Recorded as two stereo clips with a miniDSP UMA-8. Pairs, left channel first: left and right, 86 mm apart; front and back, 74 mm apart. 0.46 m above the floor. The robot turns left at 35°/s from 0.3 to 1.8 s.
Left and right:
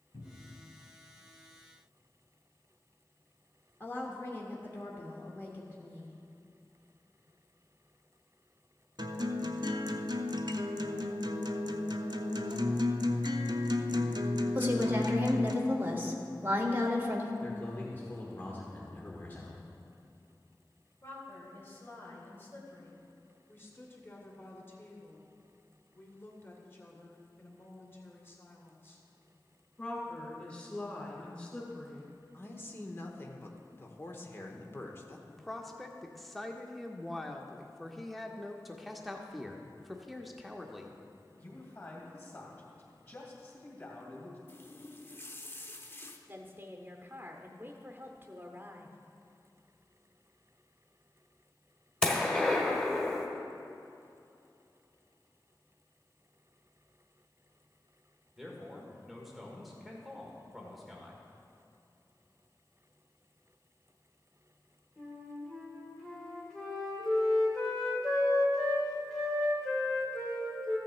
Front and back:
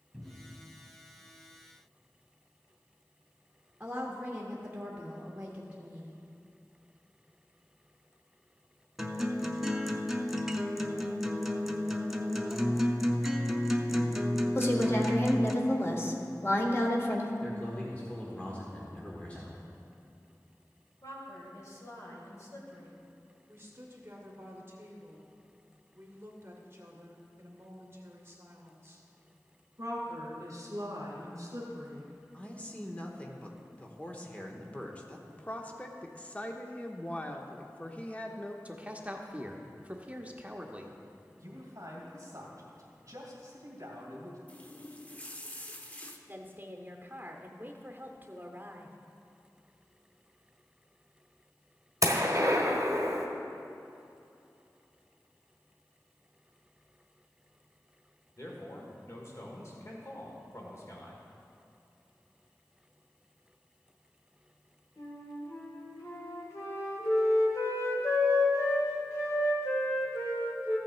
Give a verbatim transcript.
A loud ringing at the doorbell awakened me. Pussy went after him nevertheless, lying down in front of him. Their clothing is full of rosin and never wears out. Crawford is sly and slippery. We stood together by the table. We looked at each other in a momentary silence. Crawford is sly and slippery. I see nothing but the horsehair in the birch. The prospect excited him wildly, for he had no to cast out fear, for fear is cowardly. You will find the sergeant just sitting down in the... Then stay in your car and wait for help to arrive. Therefore, no stones can fall from the sky.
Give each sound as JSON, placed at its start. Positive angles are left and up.
{"t": 0.1, "sound": "a cupboard door", "azimuth_deg": 80, "distance_m": 2.0}
{"t": 3.8, "sound": "a woman speaking", "azimuth_deg": 125, "distance_m": 1.1}
{"t": 9.0, "sound": "a guitar", "azimuth_deg": -95, "distance_m": 0.7}
{"t": 14.6, "sound": "a woman speaking", "azimuth_deg": -35, "distance_m": 1.4}
{"t": 17.4, "sound": "a man speaking", "azimuth_deg": 50, "distance_m": 1.3}
{"t": 21.0, "sound": "a woman speaking", "azimuth_deg": 35, "distance_m": 2.5}
{"t": 23.5, "sound": "a woman speaking", "azimuth_deg": 140, "distance_m": 1.6}
{"t": 29.8, "sound": "a woman speaking", "azimuth_deg": 165, "distance_m": 1.9}
{"t": 32.3, "sound": "a man speaking", "azimuth_deg": 55, "distance_m": 1.0}
{"t": 35.3, "sound": "a woman speaking", "azimuth_deg": 5, "distance_m": 0.7}
{"t": 38.6, "sound": "a man speaking", "azimuth_deg": -175, "distance_m": 0.8}
{"t": 41.4, "sound": "a man speaking", "azimuth_deg": 145, "distance_m": 2.5}
{"t": 44.5, "sound": "a running tap", "azimuth_deg": 55, "distance_m": 0.7}
{"t": 46.3, "sound": "a woman speaking", "azimuth_deg": -135, "distance_m": 0.9}
{"t": 52.0, "sound": "a gunshot", "azimuth_deg": 165, "distance_m": 1.3}
{"t": 58.4, "sound": "a man speaking", "azimuth_deg": -5, "distance_m": 1.5}
{"t": 65.0, "sound": "a flute", "azimuth_deg": 10, "distance_m": 1.9}